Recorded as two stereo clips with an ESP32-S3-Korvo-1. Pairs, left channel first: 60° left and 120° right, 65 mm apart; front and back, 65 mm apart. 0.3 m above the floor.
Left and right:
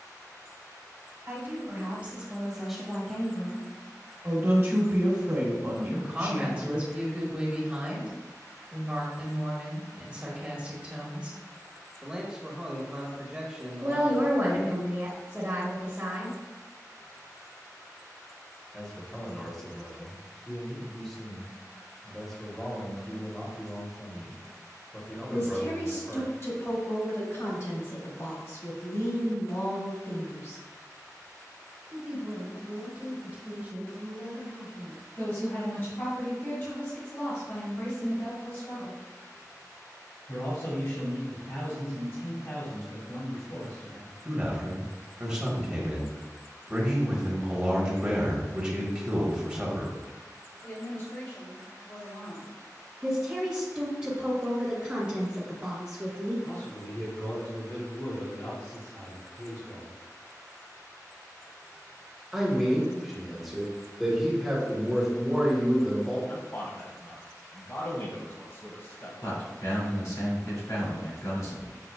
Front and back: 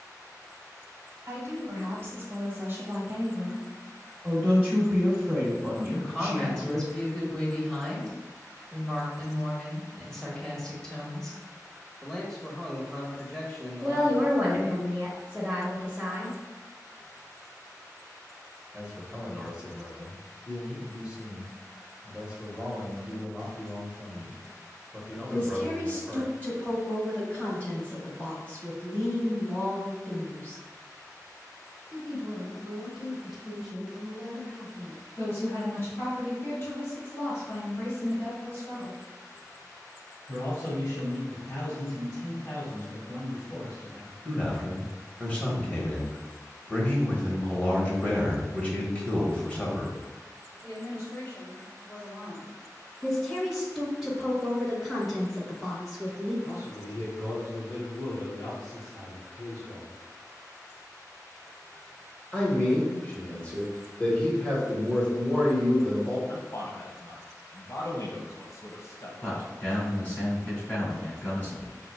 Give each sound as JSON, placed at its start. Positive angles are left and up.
{"t": 1.3, "sound": "a woman speaking", "azimuth_deg": -155, "distance_m": 1.5}
{"t": 4.2, "sound": "a woman speaking", "azimuth_deg": -125, "distance_m": 1.5}
{"t": 5.9, "sound": "a woman speaking", "azimuth_deg": -70, "distance_m": 1.3}
{"t": 12.0, "sound": "a man speaking", "azimuth_deg": -70, "distance_m": 1.0}
{"t": 13.8, "sound": "a woman speaking", "azimuth_deg": -135, "distance_m": 1.1}
{"t": 18.7, "sound": "a man speaking", "azimuth_deg": 140, "distance_m": 1.1}
{"t": 25.3, "sound": "a woman speaking", "azimuth_deg": 55, "distance_m": 1.8}
{"t": 31.9, "sound": "a woman speaking", "azimuth_deg": -95, "distance_m": 1.4}
{"t": 35.2, "sound": "a woman speaking", "azimuth_deg": 30, "distance_m": 1.8}
{"t": 40.3, "sound": "a man speaking", "azimuth_deg": 50, "distance_m": 1.5}
{"t": 44.2, "sound": "a man speaking", "azimuth_deg": -55, "distance_m": 1.0}
{"t": 50.6, "sound": "a woman speaking", "azimuth_deg": 45, "distance_m": 1.8}
{"t": 53.0, "sound": "a woman speaking", "azimuth_deg": -80, "distance_m": 0.9}
{"t": 56.5, "sound": "a man speaking", "azimuth_deg": 45, "distance_m": 1.7}
{"t": 62.3, "sound": "a man speaking", "azimuth_deg": -35, "distance_m": 1.2}
{"t": 66.3, "sound": "a man speaking", "azimuth_deg": 20, "distance_m": 1.3}
{"t": 69.2, "sound": "a man speaking", "azimuth_deg": 60, "distance_m": 2.0}